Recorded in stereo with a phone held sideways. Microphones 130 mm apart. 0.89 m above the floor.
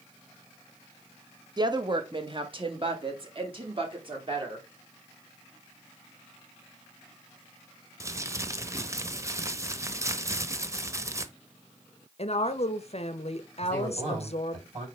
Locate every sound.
1.6 s a woman speaking: 30° right (ahead or behind), 0.8 m; by 4.7 s 40° right (ahead or behind), 2.5 m
8.0 s crumpling: 25° right (ahead or behind), 0.6 m
12.2 s a woman speaking: 50° left (ahead or behind), 0.7 m
13.6 s a man speaking: 50° right (ahead or behind), 4.5 m